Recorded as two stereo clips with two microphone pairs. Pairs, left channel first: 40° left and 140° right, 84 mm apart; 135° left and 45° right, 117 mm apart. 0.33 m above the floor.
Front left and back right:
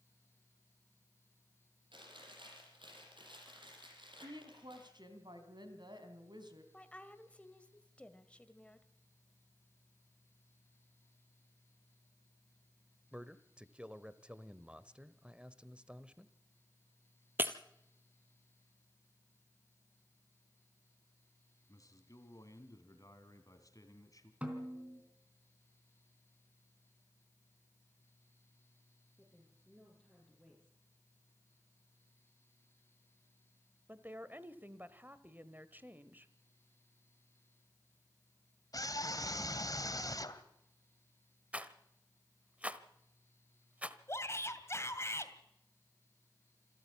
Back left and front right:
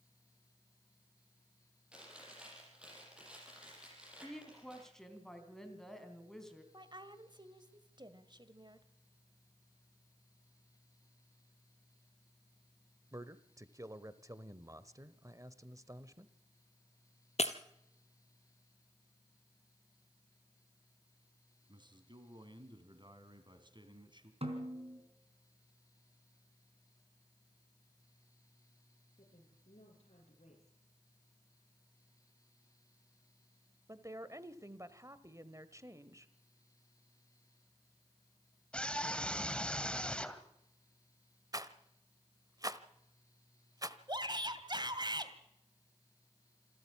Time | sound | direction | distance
1.9 | chewing | 125° right | 7 m
4.2 | a woman speaking | 135° right | 3.5 m
6.7 | a woman speaking | 30° right | 1.7 m
13.1 | a man speaking | 75° right | 1.0 m
17.4 | breaking glass | 155° left | 1.5 m
21.7 | a man speaking | straight ahead | 2.5 m
24.4 | a snare drum | 65° right | 3.5 m
29.2 | a woman speaking | 145° left | 5.5 m
33.9 | a woman speaking | 90° right | 1.3 m
38.7 | a scream | 60° left | 2 m
41.5 | a rattle | 80° right | 1.1 m
44.1 | a shout | 5° right | 2.5 m